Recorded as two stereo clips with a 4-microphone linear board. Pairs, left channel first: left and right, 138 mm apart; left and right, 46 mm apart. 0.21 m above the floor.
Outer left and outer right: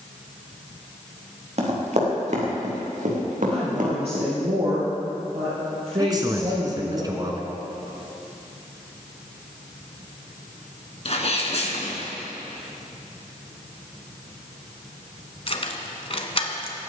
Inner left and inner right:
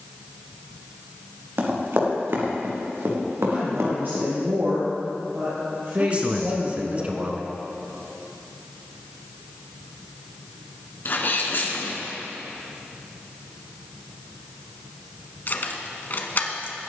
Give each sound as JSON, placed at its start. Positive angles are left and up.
{"t": 1.6, "sound": "running footsteps", "side_deg": -50, "distance_m": 4.0}
{"t": 3.5, "sound": "a woman speaking", "side_deg": -45, "distance_m": 5.0}
{"t": 6.0, "sound": "a man speaking", "side_deg": -30, "distance_m": 1.9}
{"t": 11.1, "sound": "a sneeze", "side_deg": 50, "distance_m": 2.5}
{"t": 15.5, "sound": "keys jangling", "side_deg": 45, "distance_m": 1.2}